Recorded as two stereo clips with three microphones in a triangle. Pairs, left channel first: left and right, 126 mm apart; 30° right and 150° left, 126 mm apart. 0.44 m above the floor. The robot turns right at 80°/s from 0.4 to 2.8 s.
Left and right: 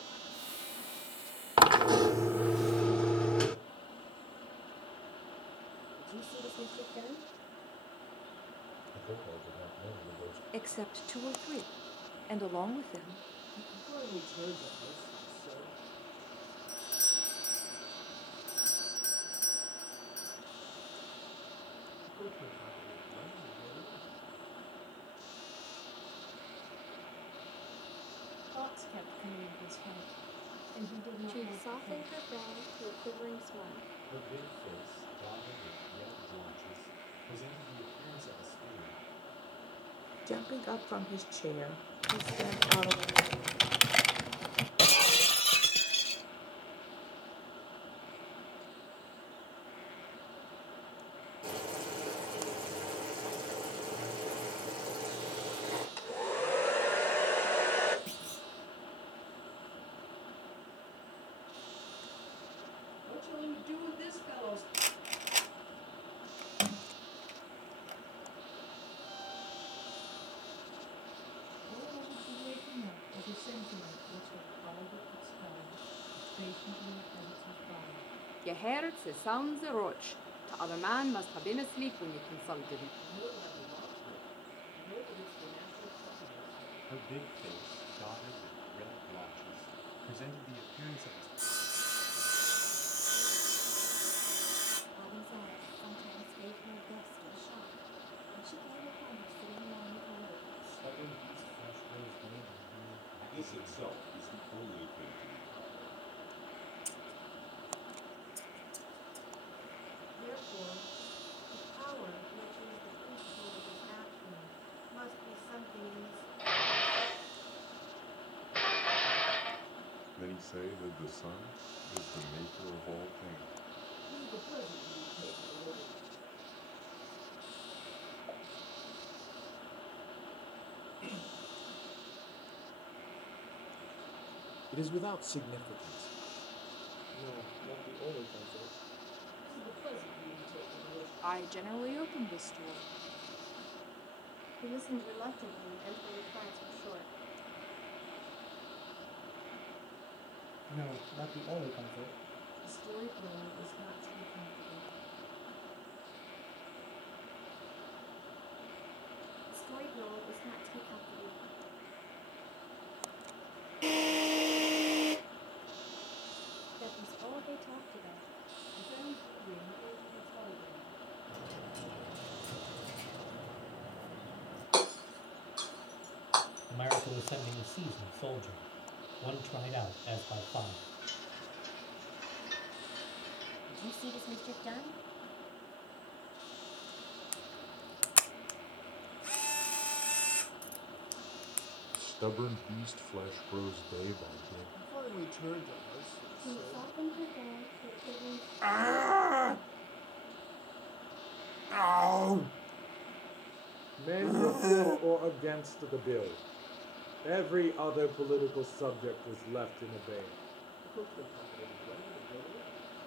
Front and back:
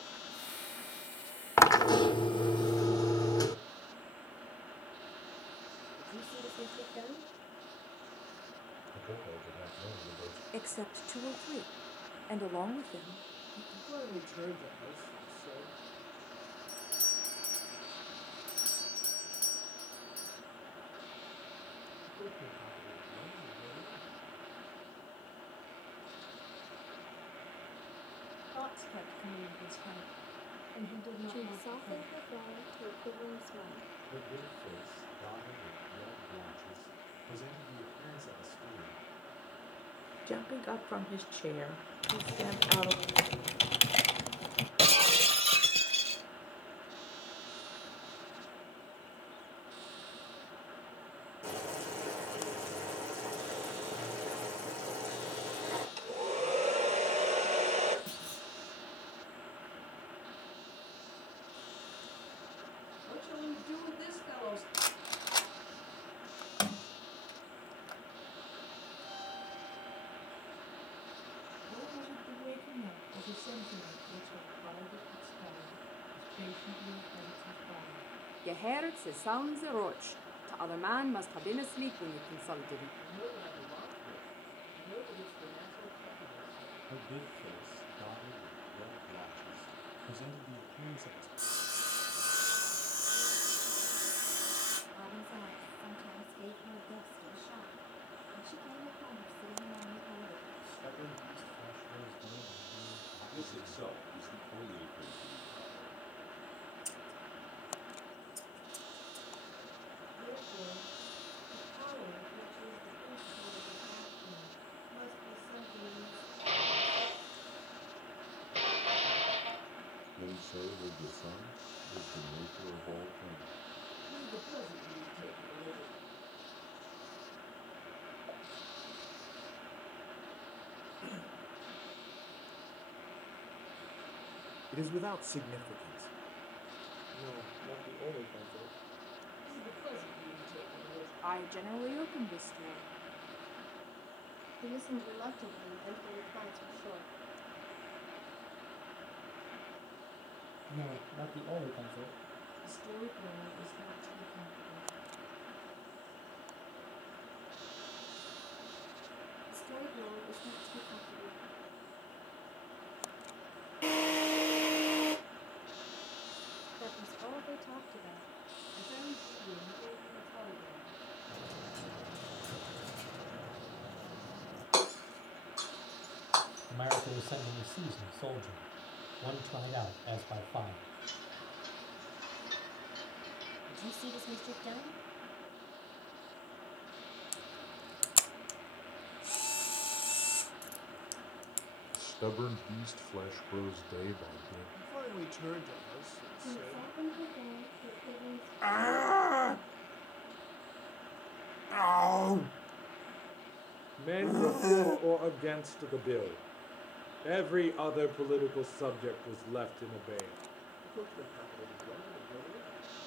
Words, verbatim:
you see this mystic gun? Except two or three, and along with them. Thoughts kept coming in his head, and he did not. She softened her frown to a quivering smile. Her big face, dotted with red blotches, presented the appearance of a spoon. Jumping up from his chair, he stepped out of the way. What shall we do with this, fellows? As a sentiment which was private exposed, patiently as it had fallen. You heard the sounds of roach. The other man must have been asleep when you consulted him. Her big face, dotted with red blotches, presented the appearance of its... Robin's eyes sometimes gave her a gust of a shock, and she came upon her sitting along the corridor. Stepping these fresh rose neighbors. This itself is the only thing to be proud of. Therefore, the power which is the principle of the action must be something Many say that the sun is the maker of all things. We will presently take a look. It is without significance. No, not the only comfort. I generally open this door. He listened reluctantly and the replies were short. No, not the only comfort. The story girl is not to be comfortable. The story girl is not to be comfortable. That was all they talked about. The very evening over a telegram. America was sending a seasoned soldier, one tried out as by fire. Did you see this mischief done? Stubborn beast flesh grows day by day. Finally turned to us and said, ah! Ow! Men were for or against the bill. Every other political subject was left in abeyance.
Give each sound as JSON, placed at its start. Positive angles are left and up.
{"t": 1.6, "sound": "a drill", "azimuth_deg": -90, "distance_m": 0.8}
{"t": 6.0, "sound": "a woman speaking", "azimuth_deg": -110, "distance_m": 8.0}
{"t": 8.9, "sound": "a man speaking", "azimuth_deg": -125, "distance_m": 9.0}
{"t": 10.5, "sound": "a woman speaking", "azimuth_deg": 15, "distance_m": 0.8}
{"t": 13.7, "sound": "a man speaking", "azimuth_deg": -135, "distance_m": 7.0}
{"t": 16.7, "sound": "a doorbell", "azimuth_deg": 150, "distance_m": 2.5}
{"t": 22.1, "sound": "a man speaking", "azimuth_deg": -165, "distance_m": 5.0}
{"t": 28.5, "sound": "a woman speaking", "azimuth_deg": -75, "distance_m": 2.5}
{"t": 31.3, "sound": "a woman speaking", "azimuth_deg": -5, "distance_m": 1.2}
{"t": 34.1, "sound": "a man speaking", "azimuth_deg": -90, "distance_m": 6.5}
{"t": 40.3, "sound": "a woman speaking", "azimuth_deg": 40, "distance_m": 1.3}
{"t": 42.0, "sound": "typing on a keyboard", "azimuth_deg": 0, "distance_m": 0.9}
{"t": 44.8, "sound": "breaking glass", "azimuth_deg": 120, "distance_m": 1.0}
{"t": 51.4, "sound": "boiling", "azimuth_deg": -140, "distance_m": 5.5}
{"t": 56.0, "sound": "a hair dryer", "azimuth_deg": 160, "distance_m": 2.5}
{"t": 58.1, "sound": "a clunk", "azimuth_deg": -90, "distance_m": 8.0}
{"t": 63.1, "sound": "a woman speaking", "azimuth_deg": -80, "distance_m": 5.0}
{"t": 64.7, "sound": "a rattle", "azimuth_deg": -85, "distance_m": 1.1}
{"t": 69.0, "sound": "a violin", "azimuth_deg": -125, "distance_m": 8.0}
{"t": 71.7, "sound": "a woman speaking", "azimuth_deg": -140, "distance_m": 5.0}
{"t": 78.5, "sound": "a woman speaking", "azimuth_deg": 145, "distance_m": 1.0}
{"t": 83.0, "sound": "a man speaking", "azimuth_deg": -80, "distance_m": 6.0}
{"t": 86.9, "sound": "a man speaking", "azimuth_deg": -170, "distance_m": 2.5}
{"t": 91.4, "sound": "sawing", "azimuth_deg": -150, "distance_m": 4.0}
{"t": 94.9, "sound": "a woman speaking", "azimuth_deg": -135, "distance_m": 6.0}
{"t": 100.6, "sound": "a man speaking", "azimuth_deg": -70, "distance_m": 3.0}
{"t": 103.3, "sound": "a man speaking", "azimuth_deg": -85, "distance_m": 6.0}
{"t": 106.8, "sound": "scissors", "azimuth_deg": -125, "distance_m": 9.0}
{"t": 110.2, "sound": "a woman speaking", "azimuth_deg": -175, "distance_m": 4.5}
{"t": 116.4, "sound": "dishes clattering", "azimuth_deg": 170, "distance_m": 1.3}
{"t": 120.2, "sound": "a man speaking", "azimuth_deg": 175, "distance_m": 1.7}
{"t": 124.1, "sound": "a woman speaking", "azimuth_deg": -150, "distance_m": 5.0}
{"t": 128.3, "sound": "a pop", "azimuth_deg": 165, "distance_m": 3.0}
{"t": 131.0, "sound": "throat clearing", "azimuth_deg": -90, "distance_m": 7.5}
{"t": 134.7, "sound": "a man speaking", "azimuth_deg": 85, "distance_m": 1.0}
{"t": 137.1, "sound": "a man speaking", "azimuth_deg": 80, "distance_m": 1.3}
{"t": 139.4, "sound": "a woman speaking", "azimuth_deg": -145, "distance_m": 6.5}
{"t": 141.2, "sound": "a woman speaking", "azimuth_deg": -170, "distance_m": 0.9}
{"t": 144.6, "sound": "a woman speaking", "azimuth_deg": -160, "distance_m": 2.5}
{"t": 150.7, "sound": "a man speaking", "azimuth_deg": -170, "distance_m": 3.0}
{"t": 152.6, "sound": "a woman speaking", "azimuth_deg": -155, "distance_m": 5.0}
{"t": 159.5, "sound": "a woman speaking", "azimuth_deg": -170, "distance_m": 4.5}
{"t": 163.8, "sound": "a drill", "azimuth_deg": -105, "distance_m": 4.5}
{"t": 166.8, "sound": "a woman speaking", "azimuth_deg": -90, "distance_m": 1.8}
{"t": 168.8, "sound": "a woman speaking", "azimuth_deg": -110, "distance_m": 7.5}
{"t": 171.3, "sound": "a dropped coin", "azimuth_deg": -145, "distance_m": 6.5}
{"t": 174.7, "sound": "hammering", "azimuth_deg": -145, "distance_m": 4.0}
{"t": 176.7, "sound": "a man speaking", "azimuth_deg": 105, "distance_m": 2.0}
{"t": 181.0, "sound": "a chime", "azimuth_deg": -150, "distance_m": 5.5}
{"t": 183.7, "sound": "a woman speaking", "azimuth_deg": 170, "distance_m": 3.0}
{"t": 187.3, "sound": "a camera shutter", "azimuth_deg": 10, "distance_m": 0.7}
{"t": 191.9, "sound": "a man speaking", "azimuth_deg": -65, "distance_m": 1.3}
{"t": 194.8, "sound": "a man speaking", "azimuth_deg": 55, "distance_m": 1.1}
{"t": 196.4, "sound": "a woman speaking", "azimuth_deg": -175, "distance_m": 3.0}
{"t": 198.6, "sound": "a shout", "azimuth_deg": -60, "distance_m": 0.9}
{"t": 204.0, "sound": "a man speaking", "azimuth_deg": -125, "distance_m": 0.8}
{"t": 210.8, "sound": "a man speaking", "azimuth_deg": -145, "distance_m": 5.5}